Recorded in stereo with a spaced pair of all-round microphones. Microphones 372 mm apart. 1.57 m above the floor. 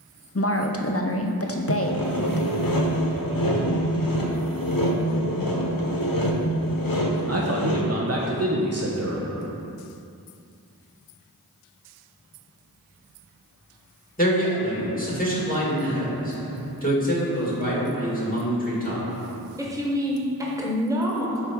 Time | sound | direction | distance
0.3 | a woman speaking | 40° left (ahead or behind) | 0.5 m
1.7 | sawing | 65° left (ahead or behind) | 0.8 m
7.3 | a man speaking | 40° right (ahead or behind) | 0.6 m
14.2 | a man speaking | 20° left (ahead or behind) | 1.9 m
19.6 | a woman speaking | 10° right (ahead or behind) | 0.8 m